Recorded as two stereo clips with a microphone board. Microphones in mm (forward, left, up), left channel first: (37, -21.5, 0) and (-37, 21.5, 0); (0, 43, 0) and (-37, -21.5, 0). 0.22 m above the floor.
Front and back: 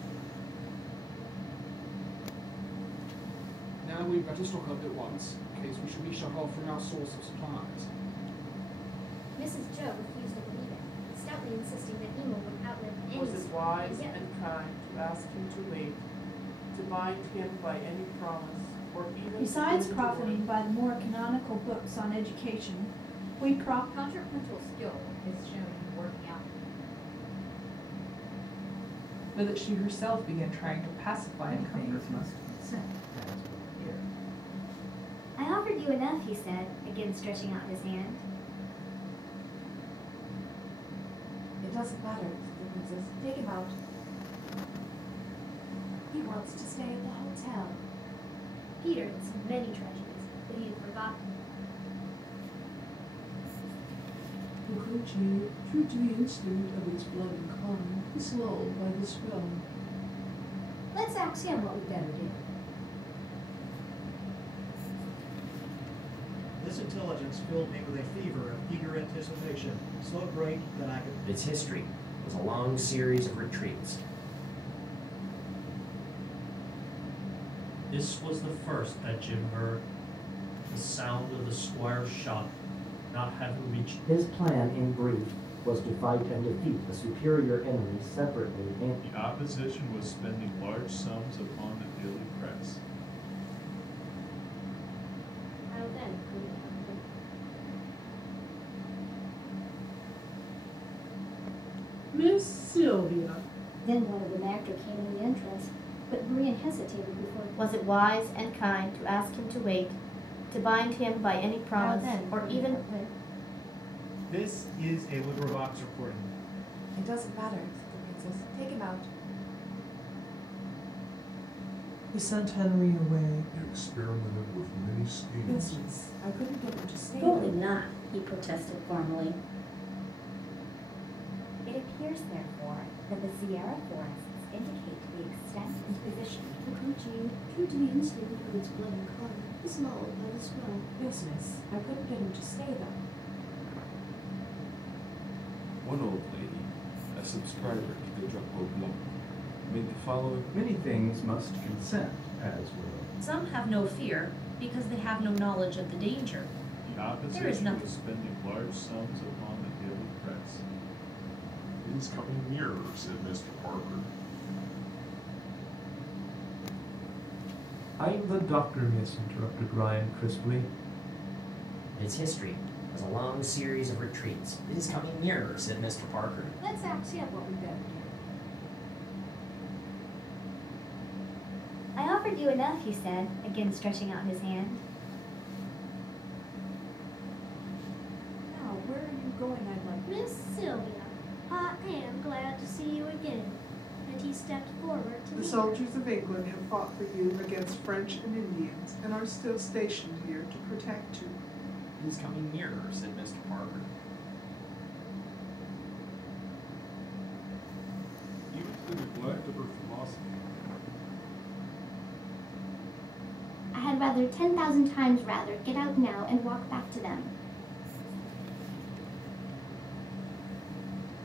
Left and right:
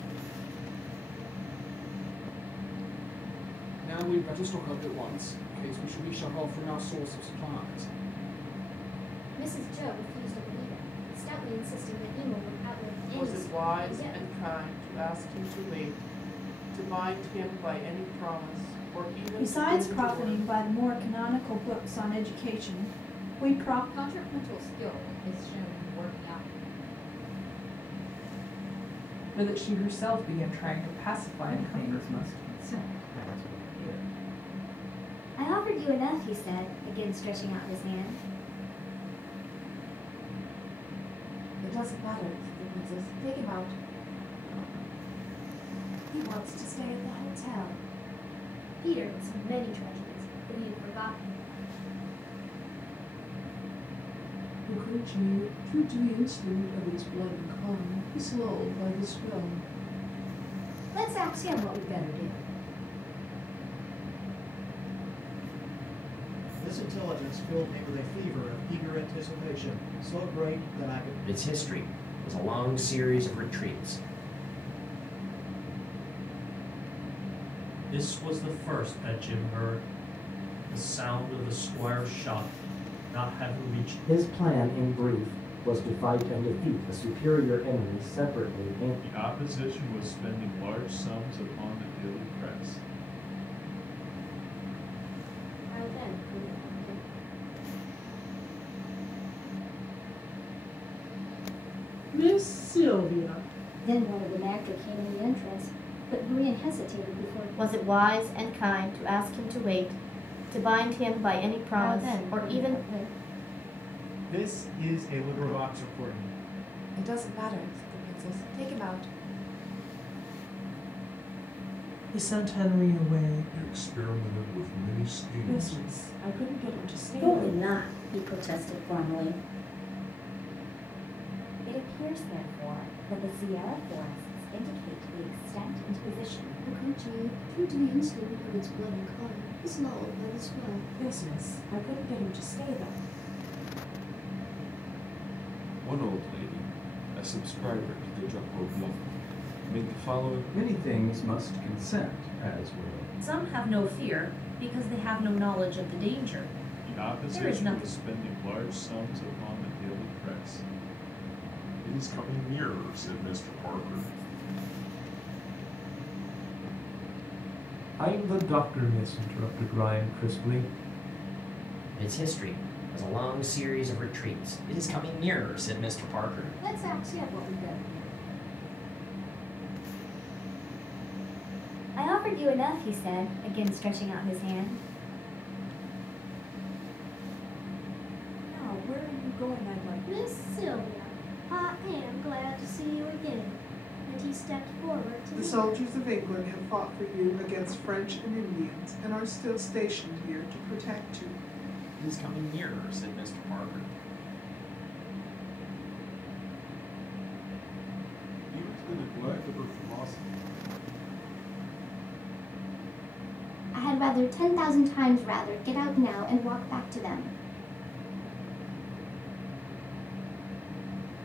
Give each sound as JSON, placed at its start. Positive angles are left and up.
{"t": 3.8, "sound": "a man speaking", "azimuth_deg": 95, "distance_m": 1.3}
{"t": 9.4, "sound": "a woman speaking", "azimuth_deg": 70, "distance_m": 3.5}
{"t": 13.1, "sound": "a woman speaking", "azimuth_deg": -15, "distance_m": 1.4}
{"t": 19.4, "sound": "a woman speaking", "azimuth_deg": 90, "distance_m": 1.6}
{"t": 23.9, "sound": "a woman speaking", "azimuth_deg": 85, "distance_m": 3.5}
{"t": 29.4, "sound": "a woman speaking", "azimuth_deg": 75, "distance_m": 1.6}
{"t": 31.5, "sound": "a man speaking", "azimuth_deg": 115, "distance_m": 2.5}
{"t": 35.4, "sound": "a woman speaking", "azimuth_deg": 80, "distance_m": 2.5}
{"t": 41.6, "sound": "a woman speaking", "azimuth_deg": 65, "distance_m": 1.8}
{"t": 46.1, "sound": "a woman speaking", "azimuth_deg": 95, "distance_m": 2.0}
{"t": 48.8, "sound": "a woman speaking", "azimuth_deg": 75, "distance_m": 3.5}
{"t": 54.7, "sound": "a woman speaking", "azimuth_deg": 90, "distance_m": 2.5}
{"t": 60.9, "sound": "a woman speaking", "azimuth_deg": -65, "distance_m": 1.8}
{"t": 66.6, "sound": "a man speaking", "azimuth_deg": 60, "distance_m": 3.0}
{"t": 71.2, "sound": "a man speaking", "azimuth_deg": 110, "distance_m": 1.5}
{"t": 77.9, "sound": "a man speaking", "azimuth_deg": -160, "distance_m": 1.5}
{"t": 84.1, "sound": "a man speaking", "azimuth_deg": 80, "distance_m": 1.8}
{"t": 89.0, "sound": "a man speaking", "azimuth_deg": -95, "distance_m": 1.0}
{"t": 95.7, "sound": "a woman speaking", "azimuth_deg": 80, "distance_m": 3.5}
{"t": 102.1, "sound": "a woman speaking", "azimuth_deg": 80, "distance_m": 3.5}
{"t": 103.8, "sound": "a woman speaking", "azimuth_deg": 105, "distance_m": 2.5}
{"t": 107.6, "sound": "a woman speaking", "azimuth_deg": -75, "distance_m": 1.0}
{"t": 111.8, "sound": "a woman speaking", "azimuth_deg": -165, "distance_m": 1.2}
{"t": 114.3, "sound": "a man speaking", "azimuth_deg": -150, "distance_m": 1.2}
{"t": 117.0, "sound": "a woman speaking", "azimuth_deg": 145, "distance_m": 1.4}
{"t": 122.1, "sound": "a woman speaking", "azimuth_deg": 150, "distance_m": 1.8}
{"t": 123.5, "sound": "a man speaking", "azimuth_deg": 145, "distance_m": 2.0}
{"t": 125.5, "sound": "a woman speaking", "azimuth_deg": -60, "distance_m": 1.4}
{"t": 127.2, "sound": "a woman speaking", "azimuth_deg": 100, "distance_m": 3.5}
{"t": 131.7, "sound": "a woman speaking", "azimuth_deg": 70, "distance_m": 2.5}
{"t": 136.7, "sound": "a woman speaking", "azimuth_deg": 85, "distance_m": 2.5}
{"t": 141.0, "sound": "a woman speaking", "azimuth_deg": 90, "distance_m": 1.6}
{"t": 145.8, "sound": "a man speaking", "azimuth_deg": -175, "distance_m": 1.0}
{"t": 150.5, "sound": "a man speaking", "azimuth_deg": 80, "distance_m": 3.0}
{"t": 153.2, "sound": "a woman speaking", "azimuth_deg": -110, "distance_m": 1.1}
{"t": 156.8, "sound": "a man speaking", "azimuth_deg": 155, "distance_m": 1.1}
{"t": 161.8, "sound": "a man speaking", "azimuth_deg": 100, "distance_m": 2.5}
{"t": 168.0, "sound": "a man speaking", "azimuth_deg": -165, "distance_m": 1.8}
{"t": 172.0, "sound": "a man speaking", "azimuth_deg": 0, "distance_m": 1.6}
{"t": 174.7, "sound": "a man speaking", "azimuth_deg": -20, "distance_m": 1.6}
{"t": 176.6, "sound": "a woman speaking", "azimuth_deg": 65, "distance_m": 2.0}
{"t": 182.0, "sound": "a woman speaking", "azimuth_deg": -95, "distance_m": 1.0}
{"t": 188.5, "sound": "a woman speaking", "azimuth_deg": 105, "distance_m": 1.4}
{"t": 190.1, "sound": "a woman speaking", "azimuth_deg": -130, "distance_m": 2.0}
{"t": 195.3, "sound": "a woman speaking", "azimuth_deg": -145, "distance_m": 1.9}
{"t": 202.0, "sound": "a man speaking", "azimuth_deg": 105, "distance_m": 1.1}
{"t": 208.5, "sound": "a man speaking", "azimuth_deg": 50, "distance_m": 1.5}
{"t": 213.7, "sound": "a woman speaking", "azimuth_deg": 35, "distance_m": 1.4}